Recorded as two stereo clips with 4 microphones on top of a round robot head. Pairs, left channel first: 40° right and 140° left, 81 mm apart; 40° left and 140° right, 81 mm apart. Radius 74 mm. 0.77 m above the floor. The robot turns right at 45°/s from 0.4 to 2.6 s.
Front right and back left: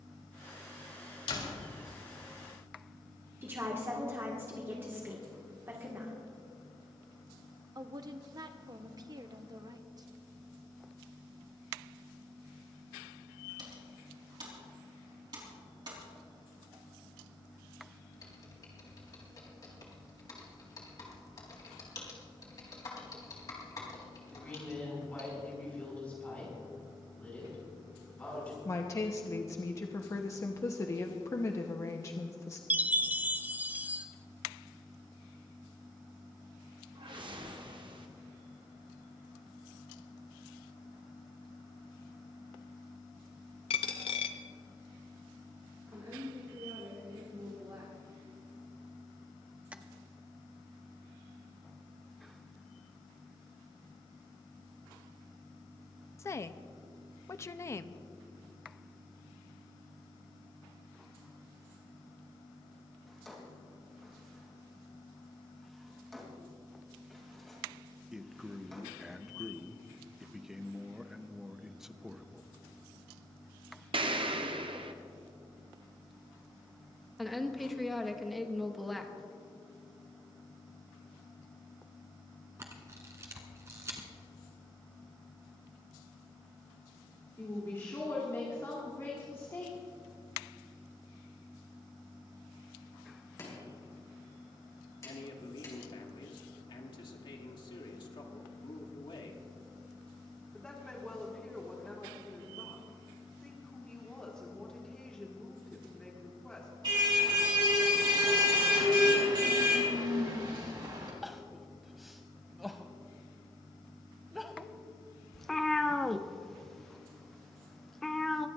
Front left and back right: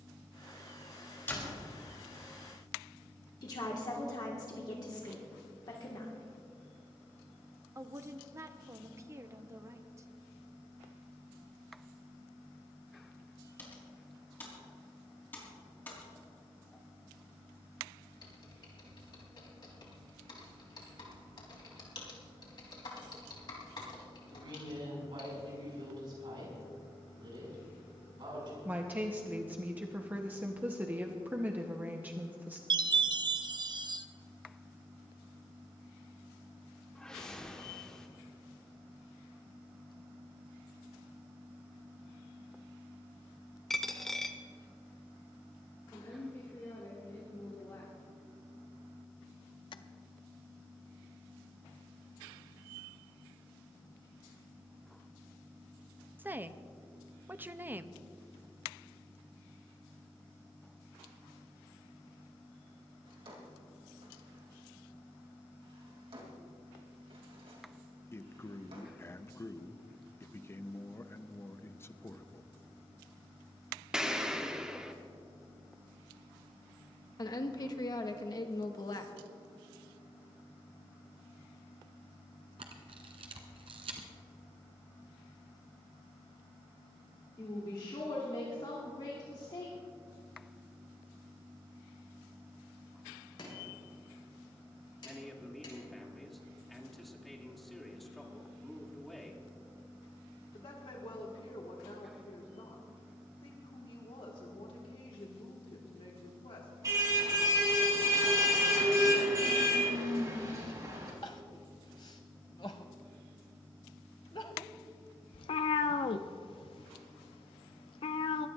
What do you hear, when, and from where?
1.3 s a door slam: 25° right, 3.5 m; by 1.6 s 10° right, 3.5 m
3.4 s a woman speaking: 80° left, 1.9 m
7.8 s a woman speaking: 170° left, 1.1 m
13.6 s typing on a keyboard: 105° left, 4 m
18.1 s typing on a keyboard: 5° left, 3.5 m
24.3 s a woman speaking: 115° right, 6 m
28.6 s a woman speaking: 80° right, 1.0 m
32.7 s a chime: 150° right, 0.9 m
37.0 s a whoosh: 120° left, 1.5 m
43.7 s a dropped coin: 45° right, 0.7 m
45.9 s a woman speaking: 95° left, 3.5 m
49.7 s tapping: 65° left, 0.6 m
56.2 s a woman speaking: 80° right, 0.7 m
63.1 s a drawer: 130° right, 3 m
68.1 s a man speaking: 60° left, 0.9 m
73.9 s an explosion: 140° left, 1.1 m
77.2 s a woman speaking: 50° left, 1.5 m
82.6 s a camera shutter: 160° right, 1.3 m
87.4 s a woman speaking: 20° left, 3 m
93.4 s chopping: 15° left, 7 m
95.0 s a man speaking: 50° right, 2.5 m
100.5 s a woman speaking: 40° left, 1.9 m
106.8 s a car horn: 170° left, 3.5 m
111.2 s crying: 50° left, 0.6 m
115.3 s a cat meowing: 45° left, 0.6 m